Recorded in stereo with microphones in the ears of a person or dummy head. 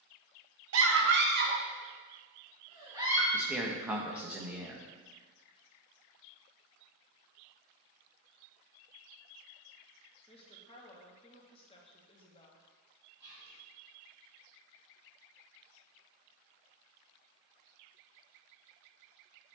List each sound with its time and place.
0.7 s a scream: 75° right (ahead or behind), 0.9 m; by 3.2 s 15° right (ahead or behind), 1.7 m
3.3 s a man speaking: 10° right (ahead or behind), 1.1 m
10.3 s a woman speaking: 30° left (ahead or behind), 1.3 m
13.2 s whispering: 10° right (ahead or behind), 3 m